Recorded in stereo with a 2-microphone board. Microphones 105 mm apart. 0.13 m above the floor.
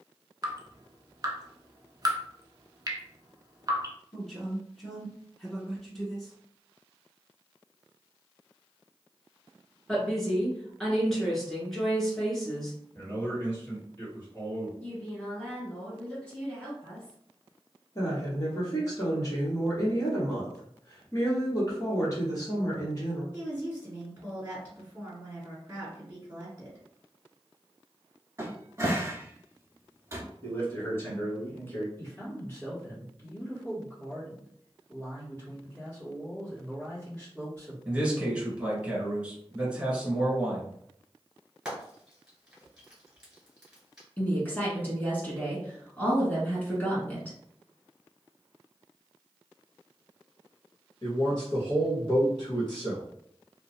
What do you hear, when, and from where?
0.4 s dripping: 40° right (ahead or behind), 0.6 m
4.1 s a man speaking: centre (ahead or behind), 1.2 m
9.9 s a woman speaking: centre (ahead or behind), 1.6 m
12.9 s a man speaking: 30° left (ahead or behind), 1.8 m
14.8 s a woman speaking: 10° left (ahead or behind), 1.2 m
17.9 s a woman speaking: 35° left (ahead or behind), 1.8 m
23.3 s a woman speaking: 20° right (ahead or behind), 1.4 m
28.4 s a cupboard door: 25° right (ahead or behind), 0.6 m
30.4 s a man speaking: 25° left (ahead or behind), 1.8 m
32.0 s a man speaking: 20° left (ahead or behind), 2.0 m
37.9 s a man speaking: 10° right (ahead or behind), 1.3 m
41.6 s frying: 10° right (ahead or behind), 1.8 m
44.2 s a woman speaking: 15° left (ahead or behind), 1.2 m
51.0 s a man speaking: 40° left (ahead or behind), 1.7 m